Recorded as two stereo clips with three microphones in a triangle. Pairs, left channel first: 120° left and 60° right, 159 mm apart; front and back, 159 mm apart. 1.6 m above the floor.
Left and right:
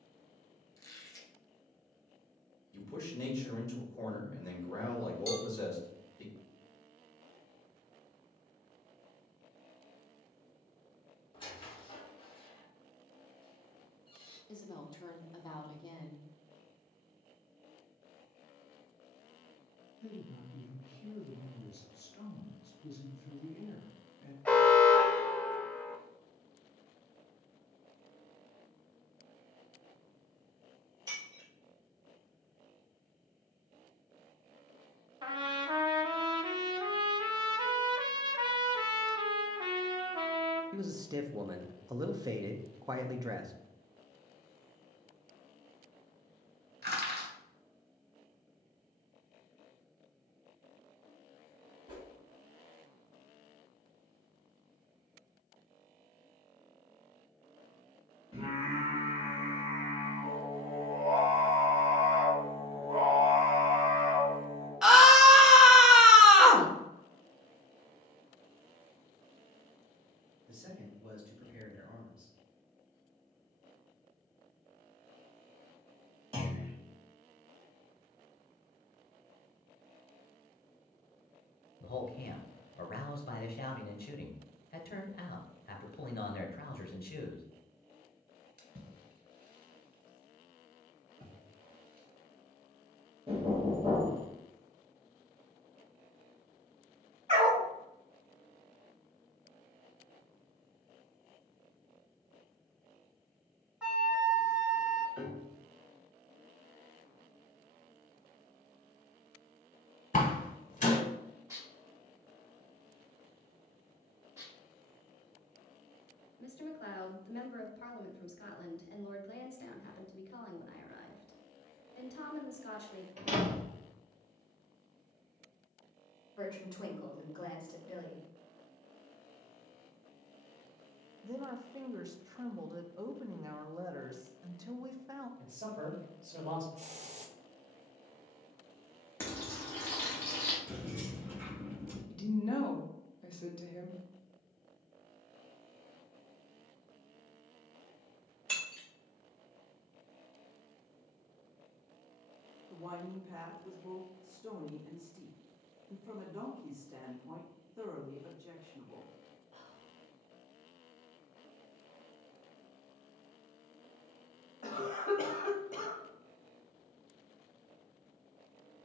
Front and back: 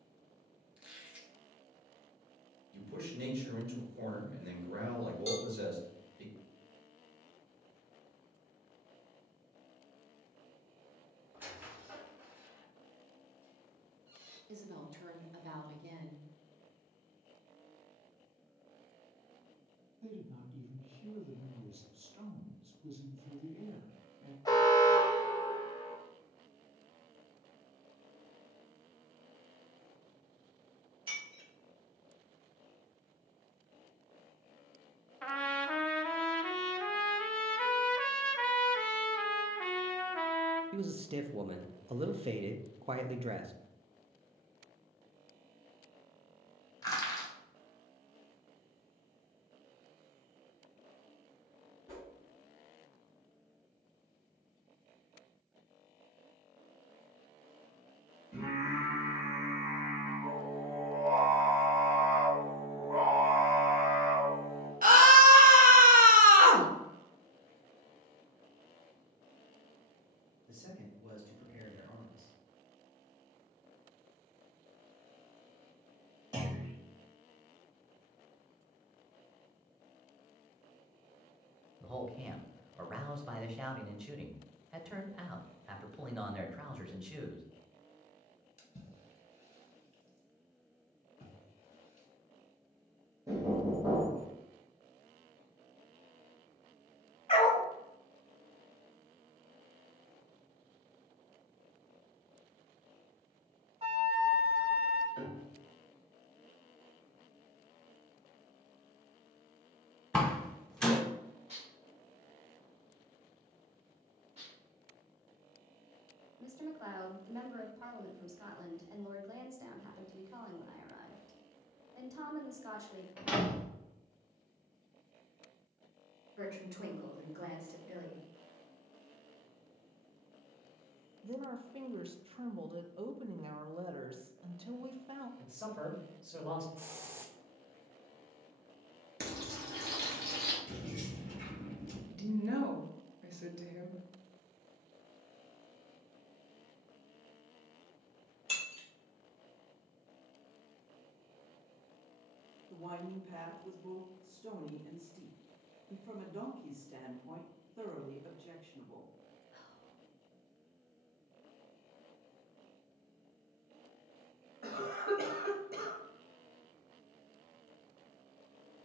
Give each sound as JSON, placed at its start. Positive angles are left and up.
{"t": 0.8, "sound": "a squeak", "azimuth_deg": 115, "distance_m": 0.7}
{"t": 2.7, "sound": "a man speaking", "azimuth_deg": -170, "distance_m": 1.5}
{"t": 5.3, "sound": "a cowbell", "azimuth_deg": -50, "distance_m": 1.3}
{"t": 11.3, "sound": "a squeak", "azimuth_deg": 115, "distance_m": 0.8}
{"t": 14.5, "sound": "a woman speaking", "azimuth_deg": -175, "distance_m": 0.8}
{"t": 20.0, "sound": "a woman speaking", "azimuth_deg": 130, "distance_m": 0.9}
{"t": 24.4, "sound": "an alarm", "azimuth_deg": 45, "distance_m": 0.6}
{"t": 31.1, "sound": "breaking glass", "azimuth_deg": -125, "distance_m": 1.9}
{"t": 35.2, "sound": "a trumpet", "azimuth_deg": -80, "distance_m": 0.5}
{"t": 40.7, "sound": "a man speaking", "azimuth_deg": -125, "distance_m": 0.5}
{"t": 46.8, "sound": "crushing", "azimuth_deg": -70, "distance_m": 1.3}
{"t": 51.9, "sound": "a whoosh", "azimuth_deg": -115, "distance_m": 2.0}
{"t": 58.3, "sound": "singing", "azimuth_deg": -110, "distance_m": 2.5}
{"t": 64.8, "sound": "a scream", "azimuth_deg": -145, "distance_m": 1.0}
{"t": 70.5, "sound": "a man speaking", "azimuth_deg": -145, "distance_m": 2.0}
{"t": 76.3, "sound": "a clunk", "azimuth_deg": -115, "distance_m": 2.0}
{"t": 81.8, "sound": "a man speaking", "azimuth_deg": 95, "distance_m": 0.8}
{"t": 88.6, "sound": "a splash", "azimuth_deg": -40, "distance_m": 1.5}
{"t": 93.3, "sound": "knocking", "azimuth_deg": -115, "distance_m": 1.2}
{"t": 97.3, "sound": "a dog barking", "azimuth_deg": -40, "distance_m": 1.7}
{"t": 103.8, "sound": "a flute", "azimuth_deg": -140, "distance_m": 1.3}
{"t": 105.2, "sound": "a piano", "azimuth_deg": -140, "distance_m": 1.2}
{"t": 110.1, "sound": "a door slam", "azimuth_deg": 85, "distance_m": 1.0}
{"t": 111.5, "sound": "dishes clattering", "azimuth_deg": -130, "distance_m": 2.0}
{"t": 116.4, "sound": "a woman speaking", "azimuth_deg": 110, "distance_m": 0.9}
{"t": 123.2, "sound": "a door slam", "azimuth_deg": -100, "distance_m": 1.2}
{"t": 126.3, "sound": "a woman speaking", "azimuth_deg": -175, "distance_m": 1.2}
{"t": 131.2, "sound": "a woman speaking", "azimuth_deg": -125, "distance_m": 0.5}
{"t": 135.4, "sound": "a man speaking", "azimuth_deg": -95, "distance_m": 1.6}
{"t": 136.8, "sound": "a hiss", "azimuth_deg": -100, "distance_m": 0.5}
{"t": 139.2, "sound": "frying", "azimuth_deg": -160, "distance_m": 1.1}
{"t": 140.7, "sound": "keys jangling", "azimuth_deg": -135, "distance_m": 2.0}
{"t": 142.1, "sound": "a woman speaking", "azimuth_deg": 180, "distance_m": 0.8}
{"t": 148.5, "sound": "breaking glass", "azimuth_deg": -160, "distance_m": 1.2}
{"t": 152.7, "sound": "a woman speaking", "azimuth_deg": -130, "distance_m": 1.5}
{"t": 159.5, "sound": "whispering", "azimuth_deg": -10, "distance_m": 0.7}
{"t": 164.6, "sound": "a cough", "azimuth_deg": 160, "distance_m": 1.1}